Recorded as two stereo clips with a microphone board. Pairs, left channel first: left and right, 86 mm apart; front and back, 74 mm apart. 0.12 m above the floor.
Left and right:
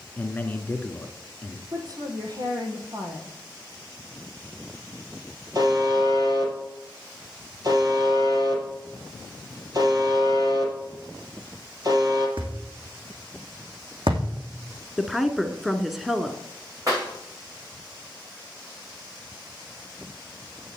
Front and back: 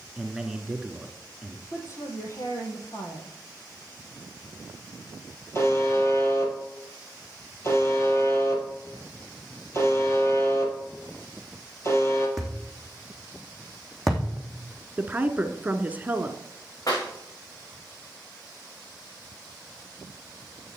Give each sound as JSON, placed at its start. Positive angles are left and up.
{"t": 0.2, "sound": "a man speaking", "azimuth_deg": 110, "distance_m": 1.2}
{"t": 1.7, "sound": "a woman speaking", "azimuth_deg": -50, "distance_m": 3.5}
{"t": 5.5, "sound": "a buzzer", "azimuth_deg": -50, "distance_m": 3.5}
{"t": 12.4, "sound": "a thud", "azimuth_deg": -90, "distance_m": 3.5}
{"t": 15.0, "sound": "a woman speaking", "azimuth_deg": -175, "distance_m": 1.2}
{"t": 16.9, "sound": "a clap", "azimuth_deg": -40, "distance_m": 7.5}